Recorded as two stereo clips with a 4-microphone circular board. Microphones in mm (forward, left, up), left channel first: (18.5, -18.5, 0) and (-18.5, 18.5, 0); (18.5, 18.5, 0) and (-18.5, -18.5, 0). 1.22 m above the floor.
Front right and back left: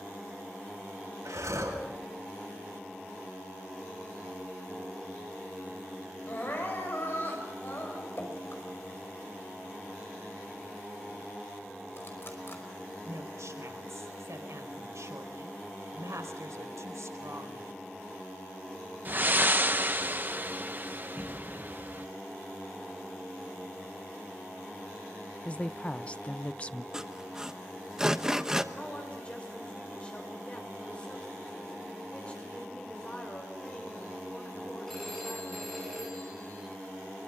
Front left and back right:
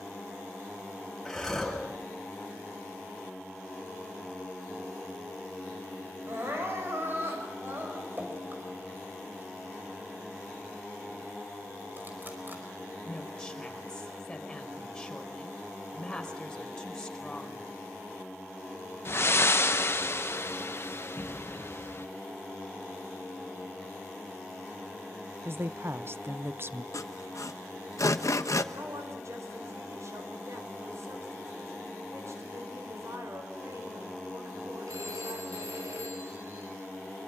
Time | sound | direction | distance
1.2 | breathing | 130° left | 7 m
6.3 | crying | 90° right | 7.5 m
8.2 | dripping | 85° right | 5.5 m
13.1 | a woman speaking | 120° left | 4.5 m
19.1 | breathing | 85° left | 1.0 m
25.4 | a woman speaking | 105° right | 0.6 m
26.9 | sawing | 55° left | 1.1 m
28.7 | a woman speaking | 115° right | 5 m
34.9 | a phone ringing | 130° right | 9 m